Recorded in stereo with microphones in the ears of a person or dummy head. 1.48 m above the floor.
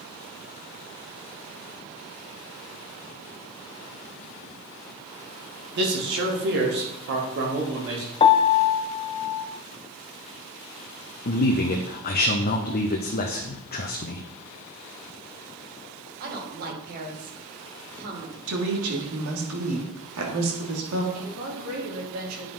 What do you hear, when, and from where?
5.8 s a man speaking: 60° right (ahead or behind), 2.0 m; by 8.1 s 65° right (ahead or behind), 3.5 m
8.2 s a piano: 30° left (ahead or behind), 0.6 m
11.2 s a man speaking: 45° left (ahead or behind), 0.9 m
16.2 s a woman speaking: 50° right (ahead or behind), 3 m
18.5 s a woman speaking: 80° right, 3 m
21.1 s a woman speaking: 85° right, 3.5 m